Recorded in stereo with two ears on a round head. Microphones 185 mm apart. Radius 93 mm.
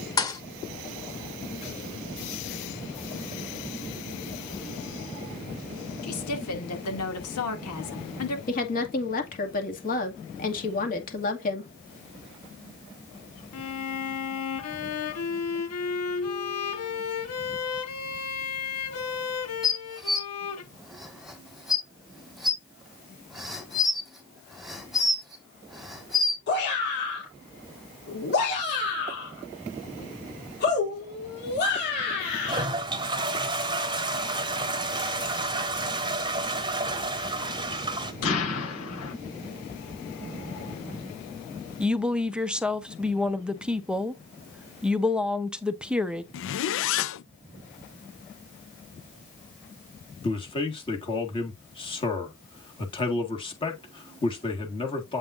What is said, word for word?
She stiffened at the note of sarcasm. Under he had nothing left her but his love, and she wanted to love him. You believe yourself to be one of the people. You belong to the peerage. To his face they called him Sir, a title of respect which they had never thought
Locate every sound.
0.2 s a thud: 20° left (ahead or behind), 1.2 m
6.0 s a woman speaking: 80° left, 2.5 m
8.5 s a woman speaking: 45° left (ahead or behind), 2 m
13.5 s a violin: 80° left, 1.3 m
19.6 s dishes clattering: centre (ahead or behind), 1.8 m
26.5 s a shout: 55° left (ahead or behind), 3 m
32.5 s a toilet flushing: 20° right (ahead or behind), 1.2 m
38.2 s an explosion: 85° left, 5.5 m
41.8 s a woman speaking: 5° right (ahead or behind), 0.7 m
46.3 s a zipper: 70° left (ahead or behind), 0.5 m
50.2 s a man speaking: 25° left (ahead or behind), 1.8 m